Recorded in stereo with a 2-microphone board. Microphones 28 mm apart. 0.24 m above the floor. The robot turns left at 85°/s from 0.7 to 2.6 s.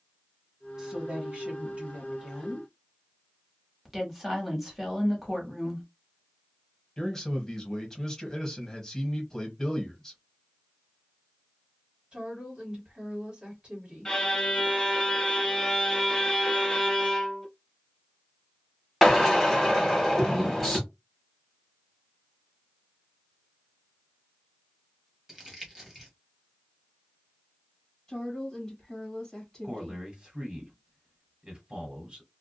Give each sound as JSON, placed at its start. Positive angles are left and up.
{"t": 0.8, "sound": "a woman speaking", "azimuth_deg": -25, "distance_m": 1.5}
{"t": 3.9, "sound": "a woman speaking", "side_deg": -5, "distance_m": 1.2}
{"t": 7.0, "sound": "a man speaking", "side_deg": 20, "distance_m": 1.2}
{"t": 12.1, "sound": "a woman speaking", "side_deg": -30, "distance_m": 1.5}
{"t": 14.1, "sound": "a violin", "side_deg": 20, "distance_m": 1.0}
{"t": 19.0, "sound": "a drill", "side_deg": -5, "distance_m": 1.2}
{"t": 25.3, "sound": "crumpling", "side_deg": -10, "distance_m": 1.2}
{"t": 28.1, "sound": "a woman speaking", "side_deg": 10, "distance_m": 1.4}
{"t": 29.6, "sound": "a man speaking", "side_deg": -30, "distance_m": 1.3}